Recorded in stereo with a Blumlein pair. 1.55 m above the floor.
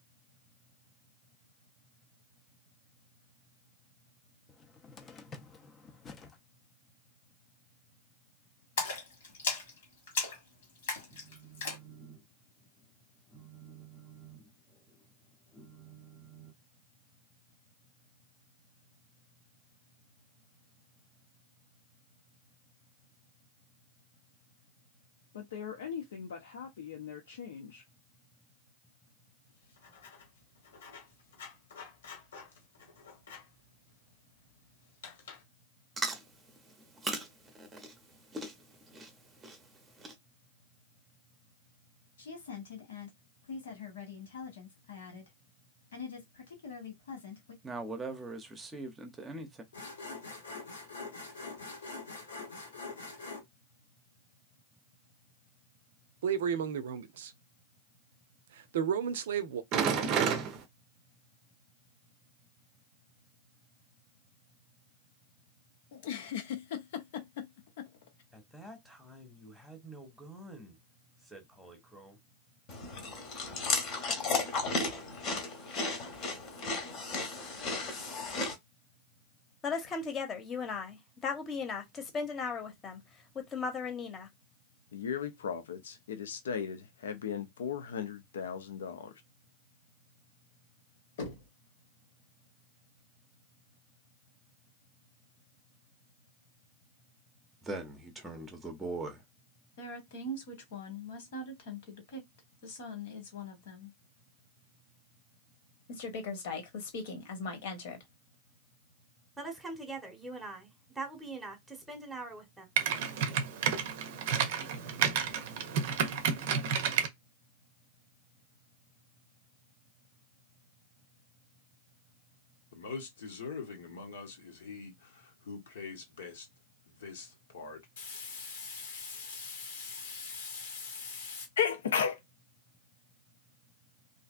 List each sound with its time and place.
4.5 s a cupboard door: 20° left, 0.6 m
8.8 s a splash: 60° left, 1.3 m
11.1 s a phone buzzing: 15° right, 0.9 m
25.3 s a woman speaking: 60° left, 0.7 m
29.5 s writing: 65° left, 1.3 m
36.0 s chewing: 15° right, 0.8 m
42.2 s a woman speaking: 65° left, 1.4 m
47.6 s a man speaking: 15° right, 0.8 m
49.7 s sawing: 70° left, 1.1 m
56.2 s a man speaking: 60° right, 0.5 m
59.7 s a rattle: 35° right, 0.6 m
65.9 s a giggle: 55° left, 0.6 m
68.3 s a man speaking: 5° left, 1.2 m
72.7 s chewing: 35° left, 1.0 m
79.6 s a woman speaking: 25° left, 1.0 m
84.9 s a man speaking: 65° left, 0.6 m
91.2 s knocking: 55° left, 1.1 m
97.6 s a man speaking: 10° right, 0.8 m
99.8 s a woman speaking: 55° left, 1.2 m
105.9 s a woman speaking: 55° left, 1.2 m
109.4 s a woman speaking: 15° right, 1.1 m
112.8 s typing on a keyboard: 50° right, 0.6 m
122.7 s a man speaking: 60° left, 1.0 m
128.0 s frying: 60° left, 1.0 m
131.6 s a sneeze: 65° left, 0.6 m